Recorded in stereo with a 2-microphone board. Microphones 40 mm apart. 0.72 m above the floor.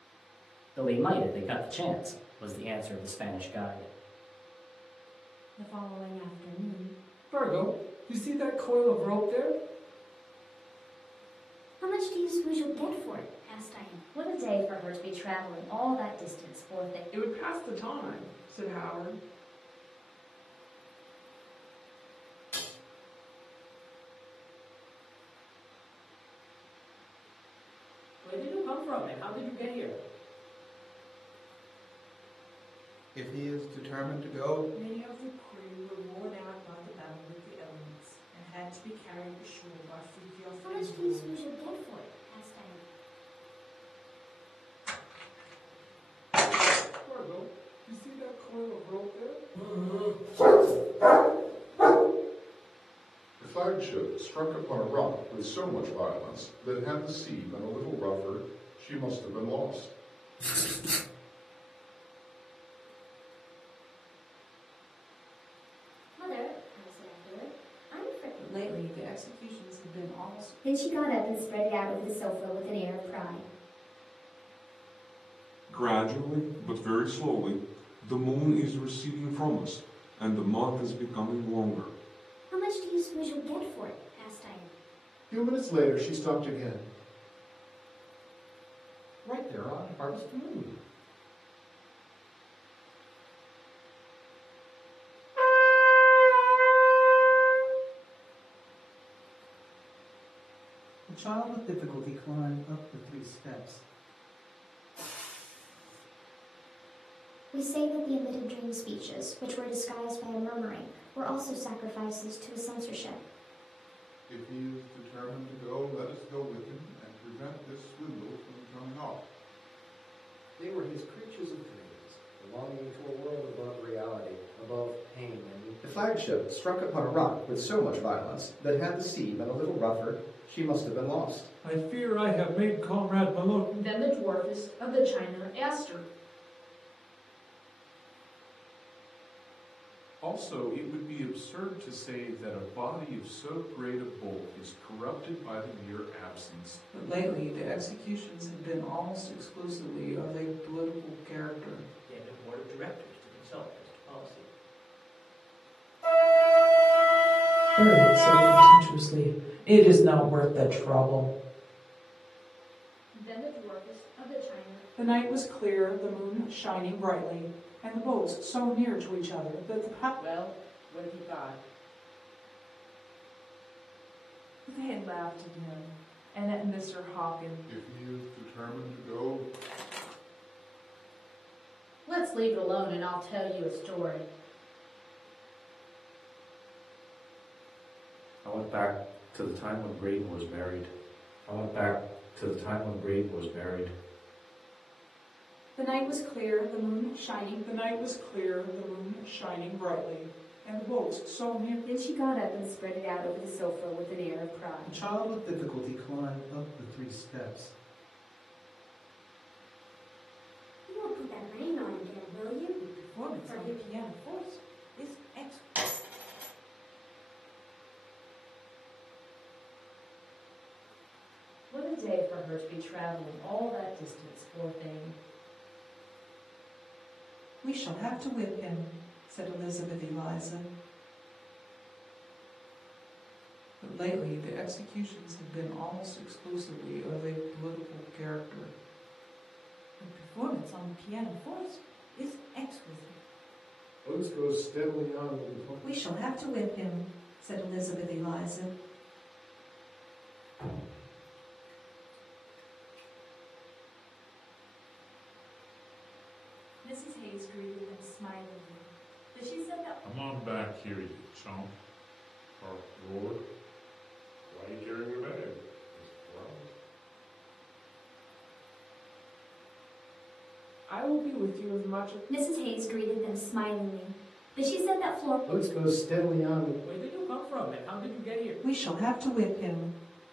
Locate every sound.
0.8 s a man speaking: 30° left (ahead or behind), 1.0 m; by 3.9 s 45° right (ahead or behind), 0.8 m
5.6 s a woman speaking: 25° left (ahead or behind), 0.5 m
7.3 s a man speaking: 15° right (ahead or behind), 0.7 m
11.8 s a woman speaking: 15° left (ahead or behind), 0.9 m
14.2 s a woman speaking: 25° right (ahead or behind), 0.7 m
17.1 s a woman speaking: 45° left (ahead or behind), 0.7 m
22.5 s dishes clattering: 65° left (ahead or behind), 1.1 m
28.2 s a man speaking: 50° left (ahead or behind), 1.6 m
33.1 s a man speaking: 5° left (ahead or behind), 0.5 m
34.7 s a woman speaking: 20° left (ahead or behind), 1.3 m
40.6 s a woman speaking: 10° right (ahead or behind), 1.5 m
44.9 s crushing: 5° right (ahead or behind), 1.4 m
47.1 s a man speaking: 55° left (ahead or behind), 1.2 m
49.5 s a dog barking: 15° left (ahead or behind), 1.1 m
53.4 s a man speaking: 10° left (ahead or behind), 1.4 m
60.4 s writing: 30° left (ahead or behind), 1.1 m
66.2 s a woman speaking: 45° right (ahead or behind), 0.9 m
68.4 s a woman speaking: 15° right (ahead or behind), 0.9 m
70.6 s a woman speaking: 60° left (ahead or behind), 1.6 m
75.7 s a man speaking: 25° left (ahead or behind), 0.7 m
82.5 s a woman speaking: 20° left (ahead or behind), 0.9 m
85.3 s a man speaking: 15° right (ahead or behind), 1.0 m
89.2 s a man speaking: 35° left (ahead or behind), 0.7 m
95.4 s a trumpet: 45° left (ahead or behind), 0.9 m
101.1 s a man speaking: 30° right (ahead or behind), 1.1 m
105.0 s frying: 35° left (ahead or behind), 1.2 m
107.5 s a woman speaking: 10° right (ahead or behind), 0.7 m
114.3 s a man speaking: 30° left (ahead or behind), 0.7 m
120.6 s a man speaking: 40° right (ahead or behind), 0.7 m
125.8 s a man speaking: 45° left (ahead or behind), 0.7 m
131.6 s a man speaking: 5° right (ahead or behind), 0.6 m
133.7 s a woman speaking: 10° right (ahead or behind), 1.4 m
140.2 s a man speaking: 25° left (ahead or behind), 0.6 m
146.9 s a woman speaking: 30° left (ahead or behind), 1.0 m
152.1 s a man speaking: 5° left (ahead or behind), 1.6 m
156.0 s a flute: 30° left (ahead or behind), 1.0 m
157.8 s a woman speaking: 40° right (ahead or behind), 1.0 m
163.1 s a woman speaking: 45° left (ahead or behind), 1.7 m
165.0 s a woman speaking: 5° left (ahead or behind), 1.6 m
170.2 s a woman speaking: 20° right (ahead or behind), 1.2 m
174.7 s a woman speaking: 35° right (ahead or behind), 0.5 m
177.7 s a man speaking: 5° right (ahead or behind), 1.7 m
179.5 s a pop: 20° left (ahead or behind), 0.6 m
182.1 s a woman speaking: 20° right (ahead or behind), 0.7 m
188.4 s a man speaking: 45° right (ahead or behind), 0.6 m
191.5 s a man speaking: 45° left (ahead or behind), 1.7 m
195.8 s a woman speaking: 60° left (ahead or behind), 1.5 m
197.7 s a woman speaking: 60° left (ahead or behind), 1.6 m
201.8 s a woman speaking: 50° left (ahead or behind), 1.6 m
204.8 s a man speaking: 55° left (ahead or behind), 1.6 m
210.9 s a woman speaking: 35° left (ahead or behind), 1.3 m
212.8 s a woman speaking: 10° left (ahead or behind), 0.7 m
215.8 s a dropped coin: 45° right (ahead or behind), 0.9 m
221.7 s a woman speaking: 30° left (ahead or behind), 1.5 m
227.6 s a woman speaking: 5° right (ahead or behind), 1.8 m
233.8 s a woman speaking: 15° right (ahead or behind), 0.5 m
240.0 s a woman speaking: 5° left (ahead or behind), 0.6 m
244.1 s a man speaking: 40° right (ahead or behind), 1.0 m
245.8 s a woman speaking: 45° left (ahead or behind), 0.8 m
250.6 s dripping: 45° left (ahead or behind), 1.7 m
256.8 s a woman speaking: 50° left (ahead or behind), 1.8 m
260.0 s a man speaking: centre (ahead or behind), 0.6 m
264.5 s a man speaking: 35° right (ahead or behind), 0.7 m
270.9 s a woman speaking: 20° right (ahead or behind), 1.0 m
272.3 s a woman speaking: 5° left (ahead or behind), 1.7 m
275.5 s a man speaking: 25° left (ahead or behind), 0.8 m
276.8 s a man speaking: 5° right (ahead or behind), 0.6 m
278.6 s a woman speaking: 20° left (ahead or behind), 0.8 m